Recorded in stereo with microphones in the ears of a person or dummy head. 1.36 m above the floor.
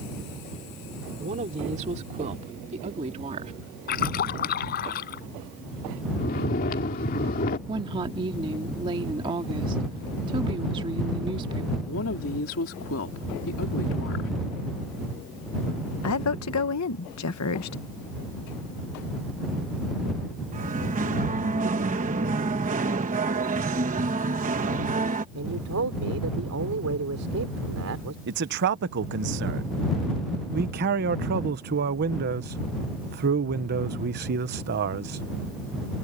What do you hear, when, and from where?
1.2 s a woman speaking: 40° right (ahead or behind); by 3.5 s 35° right (ahead or behind)
3.9 s a splash: 50° left (ahead or behind)
6.2 s snoring: 45° left (ahead or behind)
7.7 s a woman speaking: 25° right (ahead or behind)
11.9 s a woman speaking: 70° left (ahead or behind)
16.0 s a woman speaking: 80° left
20.5 s singing: 35° right (ahead or behind)
25.4 s a man speaking: 80° right
28.3 s a man speaking: 55° right (ahead or behind)
30.5 s a man speaking: 45° right (ahead or behind)